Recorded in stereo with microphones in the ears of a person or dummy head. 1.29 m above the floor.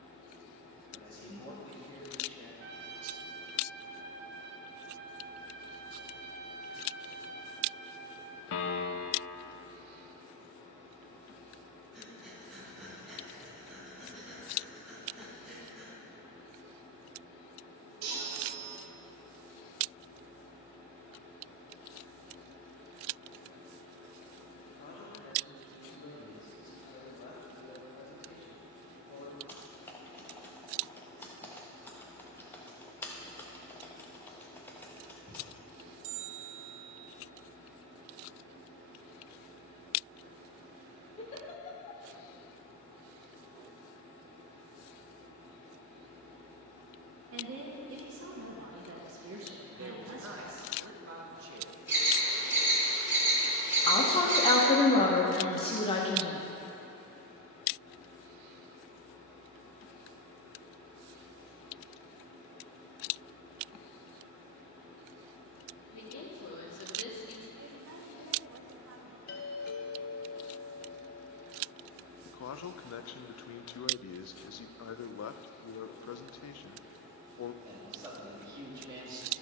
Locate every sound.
0.9 s a man speaking: 45° left (ahead or behind), 2.5 m; by 2.5 s centre (ahead or behind), 1.8 m
2.6 s a trumpet: 50° right (ahead or behind), 0.5 m
8.5 s a piano: 65° left (ahead or behind), 0.8 m
11.9 s breathing: 5° right (ahead or behind), 2 m
18.0 s a chime: 40° right (ahead or behind), 2.5 m
24.7 s a man speaking: 55° left (ahead or behind), 1.9 m
29.5 s typing on a keyboard: 10° left (ahead or behind), 0.9 m
36.0 s a bell: 75° right (ahead or behind), 1.6 m
41.2 s a giggle: 30° left (ahead or behind), 1.4 m
47.3 s a woman speaking: 70° right (ahead or behind), 1.0 m
49.7 s a man speaking: 70° right (ahead or behind), 1.1 m
51.9 s an alarm: 15° right (ahead or behind), 3.5 m
53.9 s a woman speaking: 35° left (ahead or behind), 1.1 m
65.9 s a woman speaking: 75° left (ahead or behind), 2 m
67.6 s a woman speaking: 65° right (ahead or behind), 0.9 m
69.3 s a doorbell: 50° left (ahead or behind), 1.2 m
72.2 s a man speaking: 90° left, 0.5 m
77.6 s a man speaking: 25° right (ahead or behind), 2.5 m